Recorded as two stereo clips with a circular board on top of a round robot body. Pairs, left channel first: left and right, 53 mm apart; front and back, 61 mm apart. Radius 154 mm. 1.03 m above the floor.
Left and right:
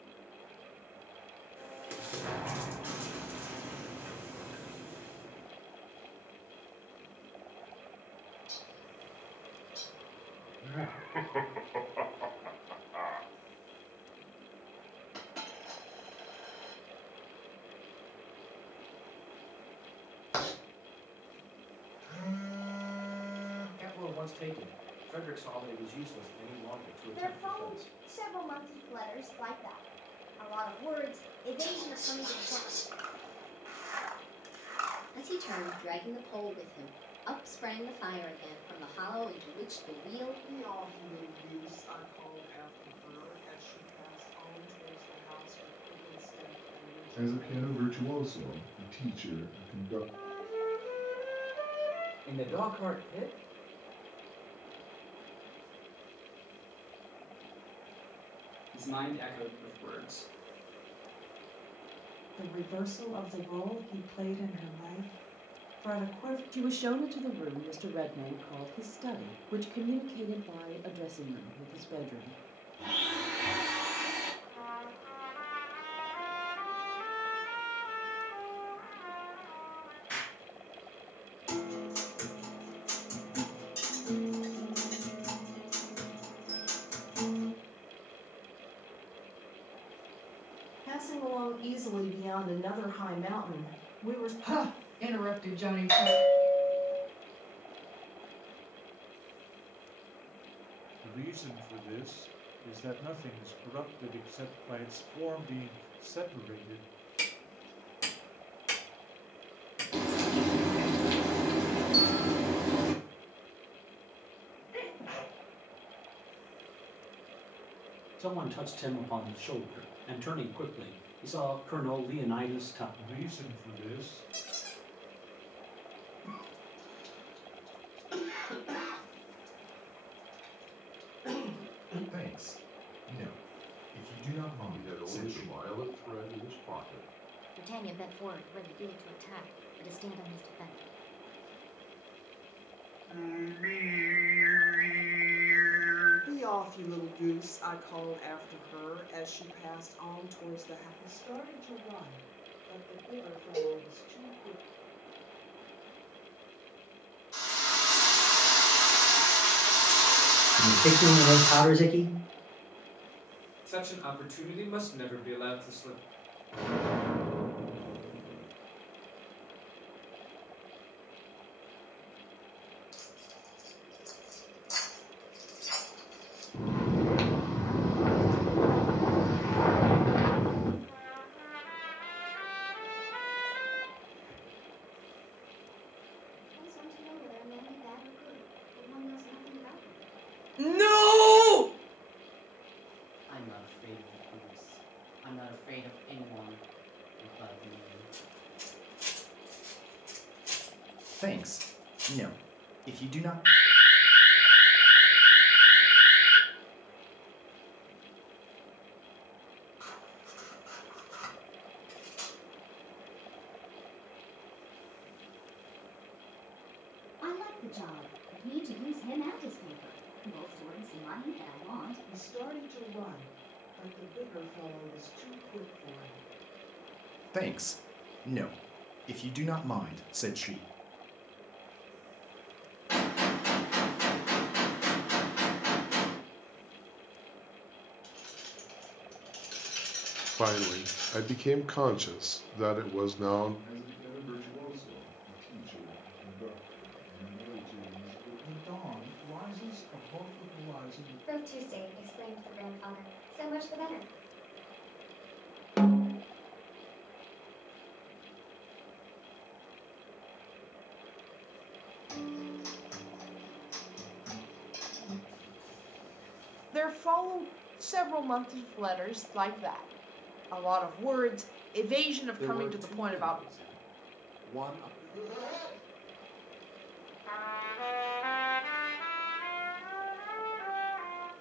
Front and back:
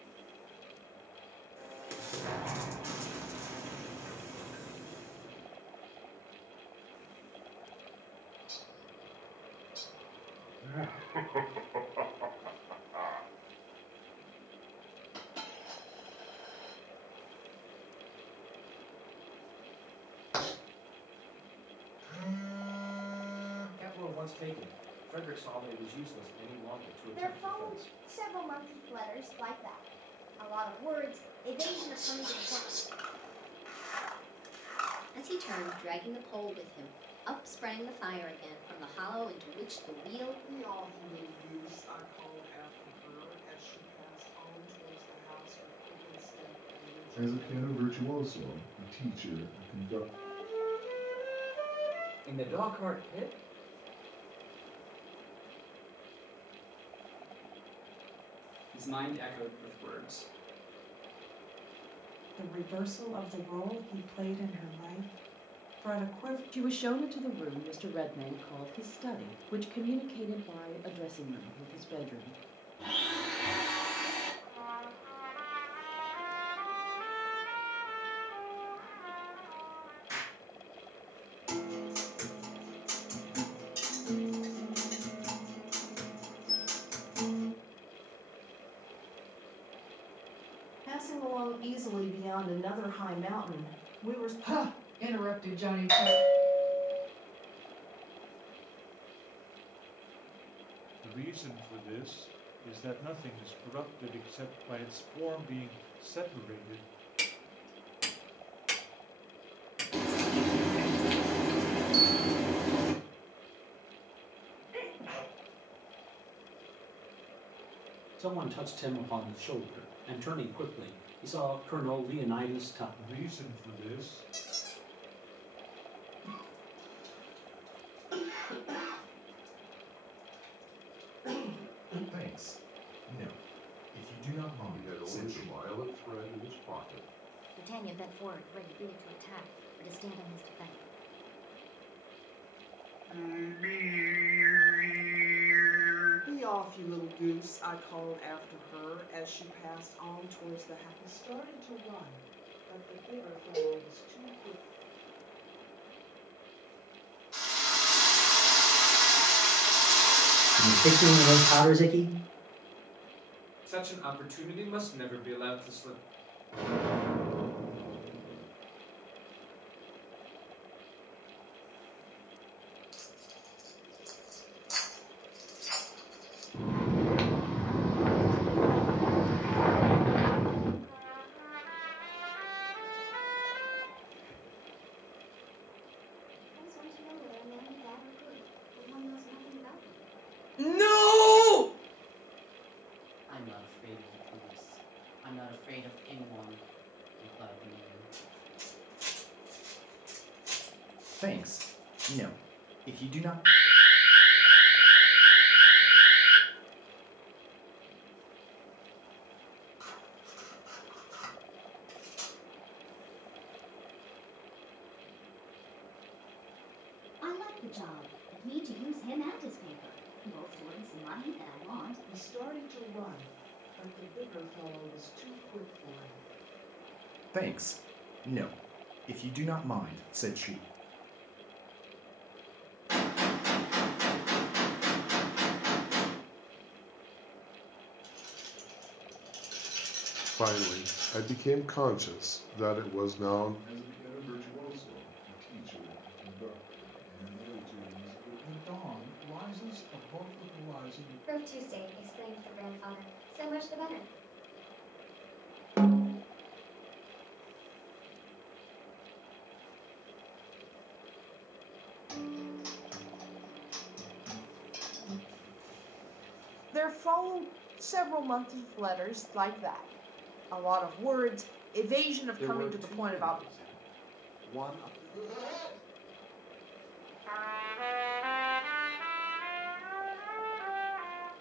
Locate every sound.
1.6 s an explosion: 135° right, 0.9 m
8.4 s a bird: 120° left, 2.5 m
10.6 s laughter: 170° left, 0.7 m
15.1 s a dropped coin: 175° left, 1.3 m
20.3 s writing: 55° left, 0.7 m
22.0 s a phone buzzing: 80° left, 1.1 m
23.8 s a man speaking: straight behind, 1.2 m
27.1 s a woman speaking: 125° left, 0.5 m
31.6 s whispering: 105° left, 2.0 m
32.9 s a zipper: 70° right, 1.1 m
35.1 s a woman speaking: 90° left, 0.9 m
40.4 s a woman speaking: 130° left, 2 m
47.1 s a man speaking: 145° right, 1.1 m
50.1 s a flute: 45° left, 0.6 m
52.3 s a man speaking: 120° left, 1.8 m
58.7 s a man speaking: 75° left, 2 m
62.4 s a woman speaking: 100° left, 1.2 m
66.5 s a woman speaking: 75° right, 0.5 m
72.8 s a blender: 85° right, 0.9 m
74.4 s a trumpet: 145° left, 1.7 m
80.1 s an explosion: 150° left, 1.4 m
81.5 s a guitar: 130° left, 1.9 m
86.5 s a bell: 40° right, 1.0 m
90.9 s a woman speaking: 70° left, 1.4 m
94.4 s a woman speaking: straight behind, 1.6 m
95.9 s a bell: 55° left, 1.0 m
101.0 s a man speaking: 115° right, 0.7 m
107.2 s hammering: 95° left, 1.4 m
109.9 s frying: 90° right, 0.9 m
111.9 s a bell: 160° right, 0.8 m
114.7 s a sneeze: 115° left, 0.7 m
118.2 s a man speaking: 155° left, 1.0 m
123.0 s a man speaking: 140° left, 1.1 m
124.3 s a squeak: 35° left, 0.7 m
126.2 s a cough: 170° left, 1.5 m
132.1 s a man speaking: 145° right, 1.6 m
134.7 s a man speaking: 155° right, 1.5 m
137.6 s a woman speaking: 45° left, 0.6 m
143.1 s singing: 125° left, 2 m
146.3 s a woman speaking: 60° left, 0.6 m
151.0 s a woman speaking: 130° left, 2 m
153.5 s a cowbell: 105° right, 1.1 m
157.3 s a drill: 85° left, 1.1 m
160.6 s a man speaking: 155° left, 1.0 m
163.7 s a man speaking: 125° left, 2 m
166.5 s an explosion: 160° left, 1.6 m
172.9 s tearing paper: 90° left, 0.8 m
176.5 s snoring: 70° left, 0.6 m
180.8 s a trumpet: 160° left, 0.8 m
183.9 s a crack: 95° left, 1.0 m
186.6 s a woman speaking: 115° left, 2 m
190.6 s a shout: 45° right, 0.6 m
193.3 s a woman speaking: 100° left, 1.9 m
198.1 s a camera shutter: 135° left, 1.4 m
201.2 s a man speaking: 170° right, 0.8 m
203.4 s an alarm: 125° left, 2.5 m
209.8 s scissors: 145° left, 1.1 m
211.9 s cutlery clinking: 145° left, 1.3 m
217.2 s a woman speaking: 60° left, 1.2 m
222.1 s a woman speaking: 110° left, 2 m
227.3 s a man speaking: 175° left, 0.7 m
232.9 s a gunshot: 135° left, 1.2 m
238.0 s keys jangling: 165° left, 0.8 m
240.4 s a man speaking: 15° right, 0.5 m
243.6 s a man speaking: 80° left, 1.9 m
248.4 s a man speaking: 105° right, 0.9 m
251.3 s a woman speaking: 130° left, 2 m
255.8 s a snare drum: 170° left, 0.6 m
262.1 s a guitar: 115° left, 1.5 m
265.3 s whispering: 135° left, 2 m
266.7 s a woman speaking: 155° right, 0.6 m
272.4 s a man speaking: 70° right, 0.6 m
275.0 s laughter: 75° left, 1.9 m
277.3 s a trumpet: 115° left, 0.6 m